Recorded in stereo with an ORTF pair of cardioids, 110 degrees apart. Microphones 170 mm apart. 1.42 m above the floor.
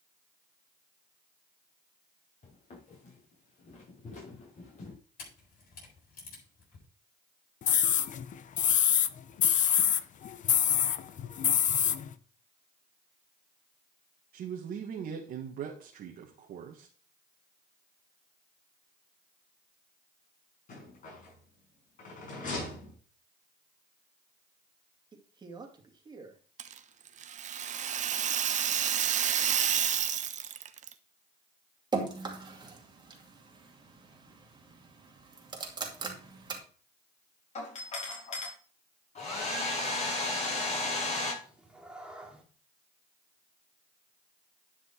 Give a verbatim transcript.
She was leaving it in Brett Street, of course. He, he ought to be here.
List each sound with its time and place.
2.4 s footsteps: 45° left, 5.5 m
5.2 s a camera shutter: 60° left, 8 m
7.6 s a scream: 50° left, 0.9 m
14.3 s a man speaking: 60° right, 1.8 m
20.7 s a rattle: 50° left, 6 m
25.1 s a man speaking: 25° right, 2.5 m
26.6 s a rattle: 45° right, 0.9 m
31.9 s dripping: 25° right, 2.5 m
37.5 s a doorbell: 45° left, 4.5 m
39.1 s a hair dryer: 40° left, 6 m
41.4 s a cat meowing: 5° right, 2 m